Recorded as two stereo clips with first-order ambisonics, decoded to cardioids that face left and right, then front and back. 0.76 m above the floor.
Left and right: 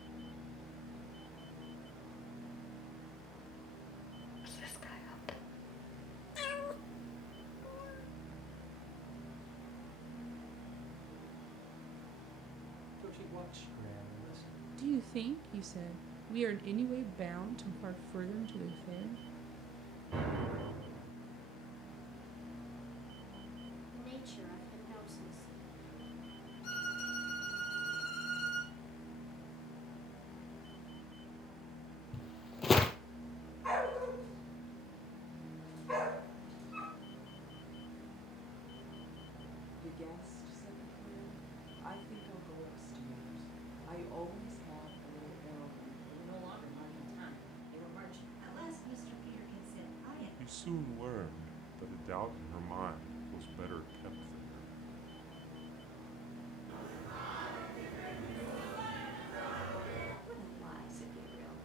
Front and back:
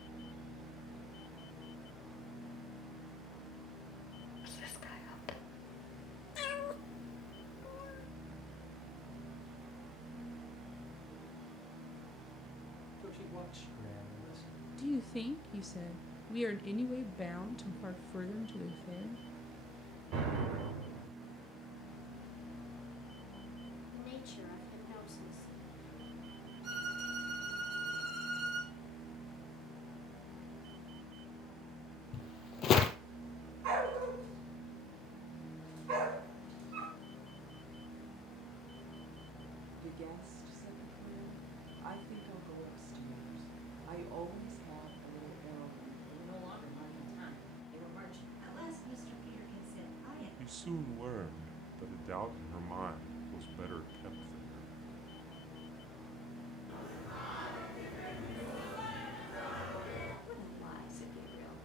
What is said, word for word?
What's this guy up to? Do you think, he said, we are in any way bound to inquire further into the affair? Nature of hypnosis. The guest, said the clear, I think I'll go upstairs. I always have a little arrow. We're no longer marking time. They were marching. At last, Mister Peterkin said, I am. He soon learned that a doubt in her mind was better kept from her. Wouldn't lie, said Gabriel.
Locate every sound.
4.4 s whispering: 30° left, 1.4 m
6.3 s a cat meowing: 40° left, 0.7 m
13.0 s a man speaking: 80° right, 2.5 m
14.8 s a woman speaking: 75° right, 0.5 m
20.1 s an explosion: 160° right, 3 m
23.9 s a woman speaking: 5° left, 1.8 m
26.6 s a violin: 115° left, 4.5 m
32.1 s footsteps: 25° left, 0.9 m
33.6 s a dog barking: straight behind, 3.5 m
39.8 s a woman speaking: 175° right, 1.2 m
46.1 s a man speaking: 95° right, 5 m
48.4 s a woman speaking: 105° right, 6 m
50.4 s a man speaking: 120° right, 0.6 m
56.7 s singing: 80° right, 4.5 m
60.3 s a woman speaking: 15° right, 1.5 m